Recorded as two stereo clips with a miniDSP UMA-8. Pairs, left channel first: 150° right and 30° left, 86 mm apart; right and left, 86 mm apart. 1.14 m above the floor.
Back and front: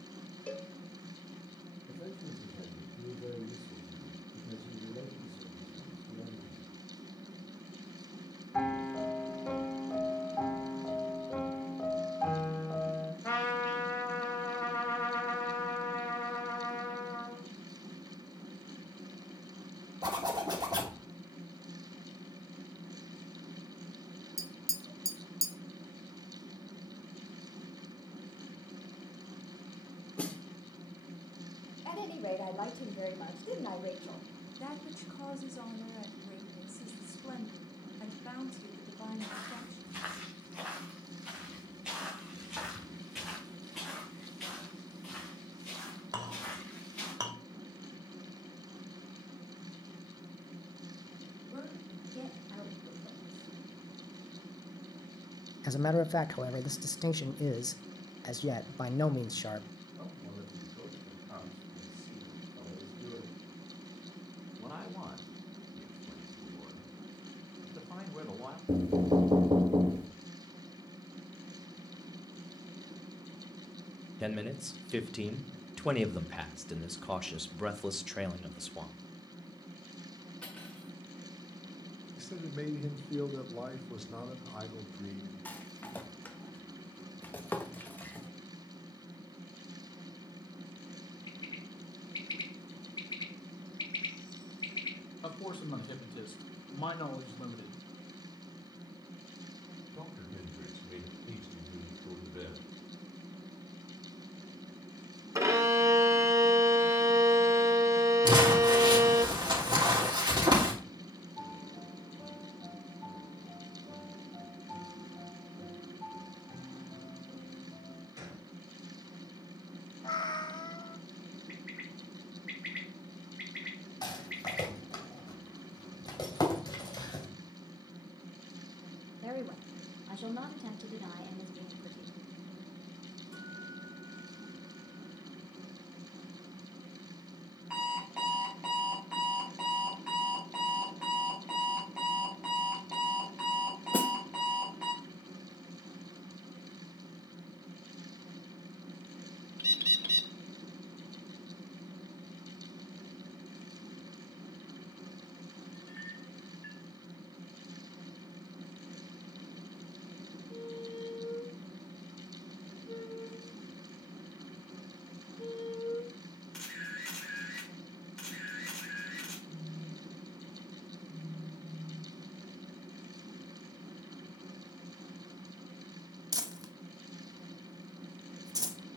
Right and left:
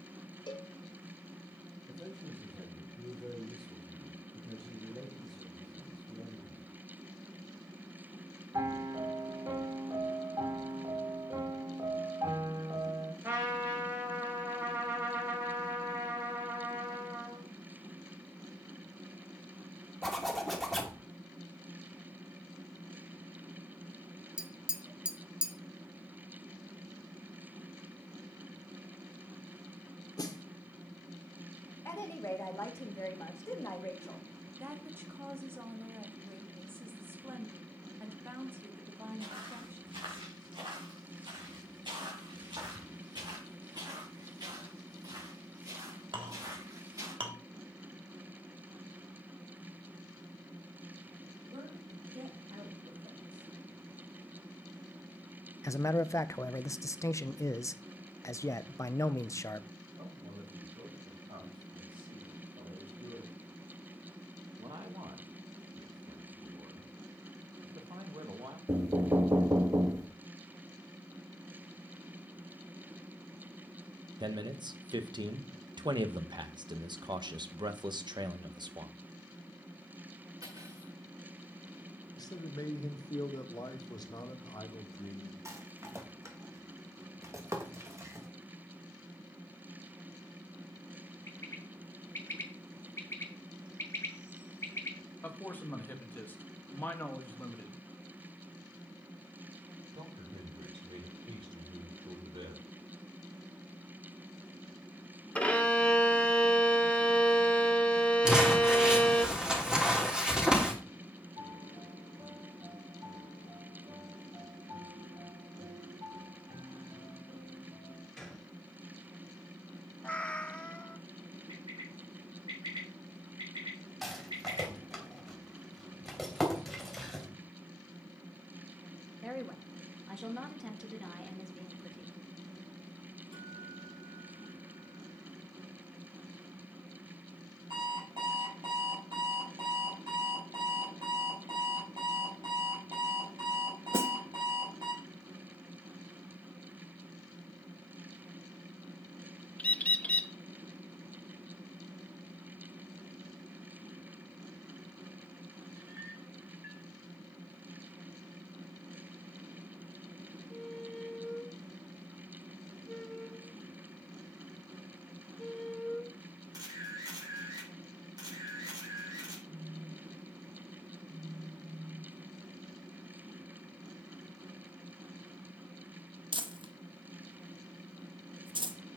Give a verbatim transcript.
Attention to technique can be very useful to you because in related circumstances to anyone. At any rate, I liked him very much, didn't I, Rachel? That which causes honor and greatness is the splendor and bounty of the divine perfections. As a matter of fact, however, this distinction is, as yet, by no means sharp. Ten minutes, fifteen, twenty of them passed in this cautious, breathless trailing of the swamp. He said it made him feel that life was not an idle dream. Of course I'm not a hypnotist. My knowledge is limited. Doctor Hendricks made a hasty move toward the bed. Very well. I shall not attempt to deny Emma's being pretty.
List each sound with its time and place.
0.5 s a cowbell: 75° right, 1.6 m
1.9 s a man speaking: 160° left, 3.5 m
8.5 s a piano: 135° left, 1.0 m
13.2 s a trumpet: 150° left, 4 m
20.0 s a zipper: 5° right, 2.5 m
24.4 s tapping: 15° left, 1.0 m
30.2 s a snare drum: 80° right, 1.0 m
31.9 s a woman speaking: 150° right, 2 m
34.6 s a woman speaking: 155° left, 1.6 m
39.2 s footsteps: 90° left, 4.5 m; by 47.1 s 135° left, 6.5 m
46.1 s a clink: 70° left, 1.9 m
51.4 s a woman speaking: 110° left, 6 m
55.6 s a man speaking: 130° right, 0.6 m
60.0 s a man speaking: 90° left, 6 m
64.6 s a man speaking: 115° left, 1.2 m
68.7 s knocking: 35° left, 1.5 m
74.2 s a man speaking: 115° left, 1.0 m
80.4 s cutlery clinking: 130° left, 6.5 m
82.2 s a man speaking: 55° right, 1.4 m
85.5 s a rattle: 145° left, 1.6 m
91.3 s a bird: 150° right, 2 m
95.2 s a man speaking: 160° right, 1.7 m
99.9 s a man speaking: 85° left, 5 m
105.3 s a violin: 15° right, 1.4 m
108.2 s crumpling: 10° left, 3 m
111.3 s a piano: 95° left, 5 m
118.2 s a gunshot: 5° right, 3.5 m
120.0 s a cat meowing: 165° right, 0.6 m
121.5 s a bird: 105° left, 4.5 m
124.0 s a rattle: straight behind, 2.5 m
129.2 s a woman speaking: 5° left, 2.0 m
133.3 s a guitar: 75° left, 6.5 m
137.7 s an alarm clock: 110° left, 5 m
143.9 s a snare drum: 145° left, 0.6 m
149.6 s a bird: 20° right, 0.5 m
155.7 s a clink: 145° left, 2.5 m
160.5 s a squeak: 170° right, 0.6 m
166.5 s a camera shutter: 130° left, 4.5 m
169.5 s a phone buzzing: 100° left, 4.5 m
176.3 s crumpling: 75° left, 0.9 m